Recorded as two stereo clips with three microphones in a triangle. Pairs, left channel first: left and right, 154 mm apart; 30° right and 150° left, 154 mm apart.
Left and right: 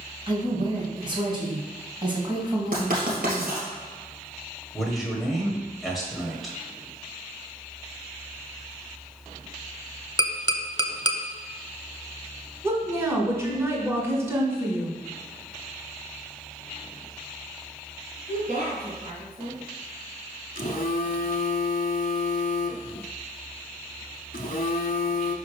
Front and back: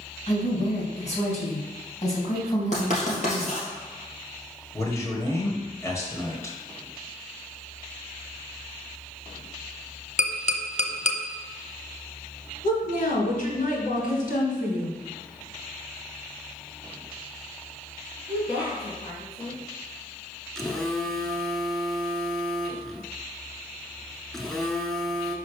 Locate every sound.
0.3 s a woman speaking: 40° right, 2 m
2.7 s writing: 70° right, 2.5 m
4.7 s a man speaking: straight ahead, 1.6 m
10.2 s tapping: 35° right, 0.7 m
12.6 s a woman speaking: 20° right, 2 m
18.3 s a woman speaking: 70° right, 2.5 m
20.6 s a phone buzzing: 60° left, 0.6 m